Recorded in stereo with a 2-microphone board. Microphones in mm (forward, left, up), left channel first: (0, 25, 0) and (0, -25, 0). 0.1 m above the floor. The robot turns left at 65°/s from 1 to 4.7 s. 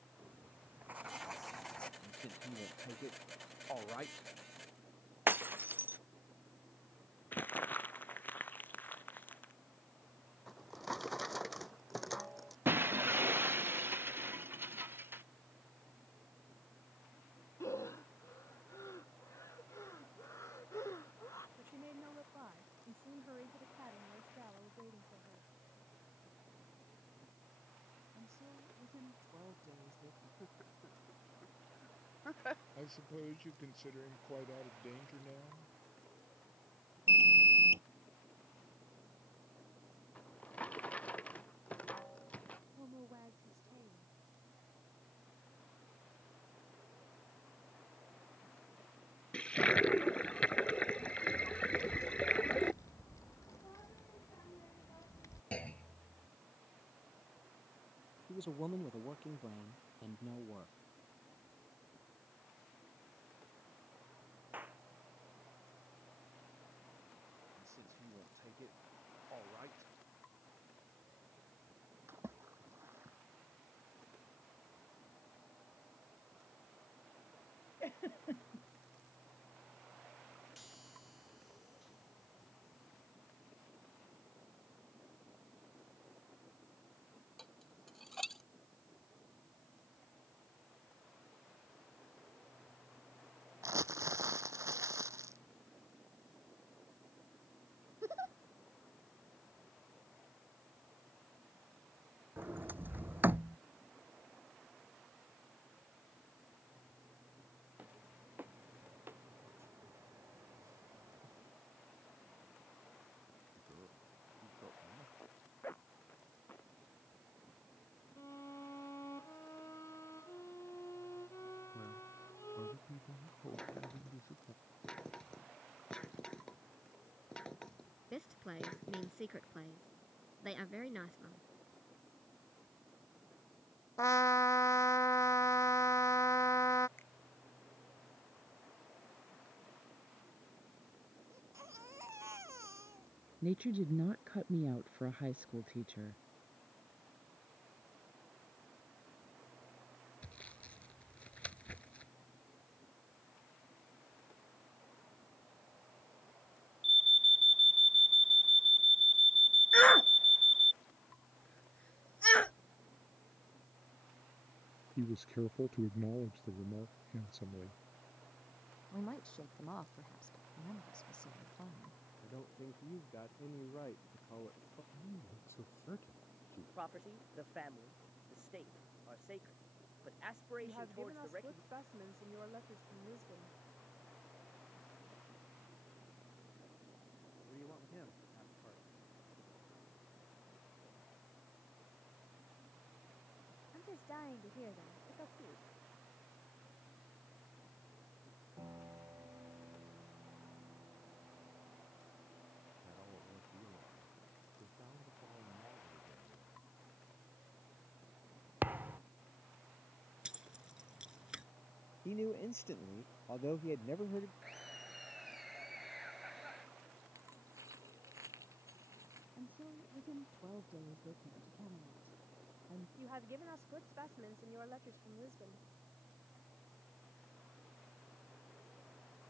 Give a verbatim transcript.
You think he won't take it? All right. But she made no reply, and soon hurried to the cabin where Estella was waiting for her. And so, within twelve days, they... I suppose you consider him quite out of danger now? Homer wagged his tail. He was a woman with a working brain and no work. And since he won't take it, all right. Other people hope that it is a Best plays mean secret plays. They are very nice, Mum. Nature did not cut me out for a high school teacher. He was careful to acknowledge the remark handsomely. We might shake them off, perhaps, but none of us will see them flying. I don't think you've got any right to call it fun. You look so certain. Property, the family, the state are sacred, but aspiration you have towards given us the good specimens in your letters from Lisbon. What do you want with him? Asked Parker. I'm just dying to hear them. It's so cute. That all at once realized the sound of falling water was in the air. He knew instantly, although he had never heard of... And so, within twelve days, they came to Camelot. And you have given us good specimens in your letters from Lisbon.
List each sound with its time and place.
0.2 s writing: 145° right; by 1.9 s 155° left
2.0 s a man speaking: 160° left; by 4.3 s 15° left
5.3 s breaking glass: 40° right (ahead or behind)
7.3 s crumpling: 35° left (ahead or behind)
10.5 s a drawer: centre (ahead or behind)
12.7 s breaking glass: 45° right (ahead or behind)
17.6 s breathing: 65° left (ahead or behind)
21.6 s a woman speaking: 40° right (ahead or behind)
28.1 s a woman speaking: 65° right (ahead or behind)
30.4 s laughter: 15° left (ahead or behind)
32.8 s a man speaking: 5° left (ahead or behind)
37.1 s an alarm: 60° right (ahead or behind)
40.1 s a drawer: 25° left (ahead or behind)
42.8 s a woman speaking: 75° right (ahead or behind)
49.3 s a toilet flushing: 25° left (ahead or behind)
51.7 s a child speaking: 85° left
55.5 s a clunk: 25° left (ahead or behind)
58.3 s a man speaking: 10° left (ahead or behind)
64.5 s a clap: 35° right (ahead or behind)
67.5 s a man speaking: 75° right (ahead or behind)
72.1 s a splash: 55° right (ahead or behind)
77.8 s a giggle: 50° left (ahead or behind)
80.6 s a chime: 5° right (ahead or behind)
87.4 s dishes clattering: 5° left (ahead or behind)
93.6 s crumpling: 70° right (ahead or behind)
98.0 s a giggle: 65° right (ahead or behind)
102.4 s a sliding door: 40° right (ahead or behind)
107.8 s footsteps: 30° right (ahead or behind); by 111.5 s 80° right
113.6 s a man speaking: 55° right (ahead or behind)
115.2 s a zipper: 45° left (ahead or behind)
118.2 s a violin: 65° left (ahead or behind)
121.7 s a man speaking: 75° left (ahead or behind)
123.5 s knocking: 15° left (ahead or behind)
128.1 s a woman speaking: 10° right (ahead or behind)
134.0 s a trumpet: 75° left (ahead or behind)
137.0 s a finger snap: 45° left (ahead or behind)
141.3 s a baby crying: 65° right (ahead or behind)
143.4 s a woman speaking: 25° right (ahead or behind)
150.2 s sawing: 30° left (ahead or behind)
156.8 s an alarm: centre (ahead or behind)
159.7 s a shout: 25° left (ahead or behind)
165.0 s a man speaking: 5° right (ahead or behind)
168.9 s a woman speaking: 20° left (ahead or behind)
172.2 s a man speaking: 75° left (ahead or behind)
174.9 s a man speaking: 60° left (ahead or behind)
176.8 s a man speaking: 15° right (ahead or behind)
180.6 s a woman speaking: 70° right (ahead or behind)
187.4 s a man speaking: 30° left (ahead or behind)
193.7 s a woman speaking: 45° left (ahead or behind)
198.6 s a piano: 85° right
202.8 s a man speaking: 75° right (ahead or behind)
208.6 s a thud: 35° right (ahead or behind)
210.2 s keys jangling: 15° right (ahead or behind)
212.1 s a man speaking: 55° left (ahead or behind)
214.4 s laughter: 5° right (ahead or behind)
217.2 s keys jangling: 80° right
219.4 s a woman speaking: 35° right (ahead or behind)
223.0 s a woman speaking: 60° right (ahead or behind)